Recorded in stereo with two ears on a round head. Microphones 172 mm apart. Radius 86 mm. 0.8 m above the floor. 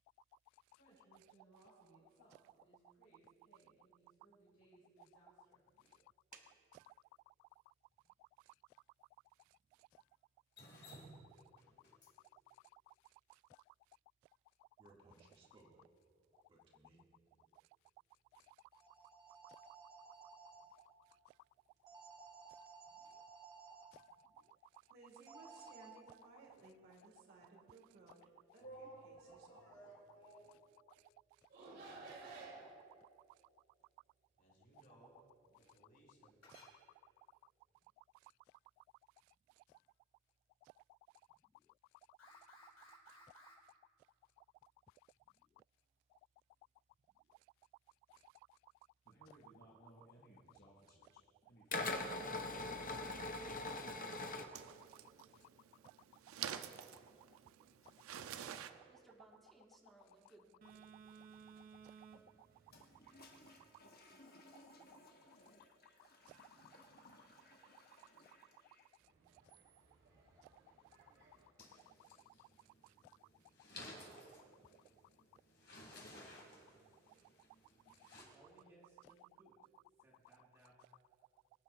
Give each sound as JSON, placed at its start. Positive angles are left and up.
{"t": 0.8, "sound": "a woman speaking", "side_deg": 70, "distance_m": 5.0}
{"t": 6.3, "sound": "a clap", "side_deg": -45, "distance_m": 1.1}
{"t": 10.6, "sound": "dripping", "side_deg": 55, "distance_m": 2.5}
{"t": 14.8, "sound": "a man speaking", "side_deg": -25, "distance_m": 2.0}
{"t": 18.7, "sound": "a phone ringing", "side_deg": -20, "distance_m": 1.8}
{"t": 24.9, "sound": "a woman speaking", "side_deg": -55, "distance_m": 2.0}
{"t": 28.6, "sound": "a shout", "side_deg": 70, "distance_m": 2.0}
{"t": 31.5, "sound": "a shout", "side_deg": -55, "distance_m": 4.0}
{"t": 34.4, "sound": "a man speaking", "side_deg": 50, "distance_m": 3.5}
{"t": 36.4, "sound": "a clink", "side_deg": 85, "distance_m": 4.5}
{"t": 42.2, "sound": "an alarm", "side_deg": 75, "distance_m": 2.0}
{"t": 49.0, "sound": "a man speaking", "side_deg": 50, "distance_m": 1.1}
{"t": 51.7, "sound": "a drill", "side_deg": 45, "distance_m": 0.7}
{"t": 54.5, "sound": "a whoosh", "side_deg": -80, "distance_m": 0.6}
{"t": 58.9, "sound": "a woman speaking", "side_deg": 0, "distance_m": 1.6}
{"t": 60.6, "sound": "a phone buzzing", "side_deg": -50, "distance_m": 1.0}
{"t": 62.7, "sound": "a toilet flushing", "side_deg": 50, "distance_m": 1.1}
{"t": 69.0, "sound": "laughter", "side_deg": -55, "distance_m": 1.5}
{"t": 71.6, "sound": "a whoosh", "side_deg": 55, "distance_m": 2.5}
{"t": 78.3, "sound": "a man speaking", "side_deg": -15, "distance_m": 1.6}